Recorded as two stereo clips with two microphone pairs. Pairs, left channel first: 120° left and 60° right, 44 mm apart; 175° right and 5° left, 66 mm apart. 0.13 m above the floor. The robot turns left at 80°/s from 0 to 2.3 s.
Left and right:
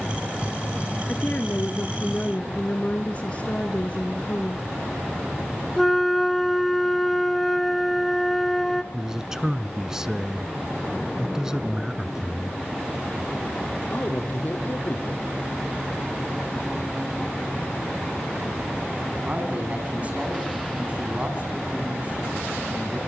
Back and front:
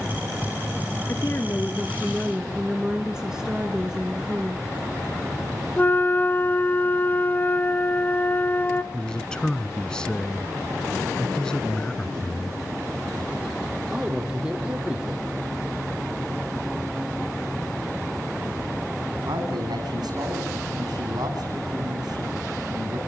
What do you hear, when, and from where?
1.1 s a woman speaking: straight behind, 1.7 m; by 4.6 s 80° left, 1.7 m
5.8 s a flute: 155° right, 1.1 m
8.9 s a man speaking: 115° right, 1.1 m
13.9 s a man speaking: 80° left, 5.5 m
19.2 s a man speaking: 5° left, 8 m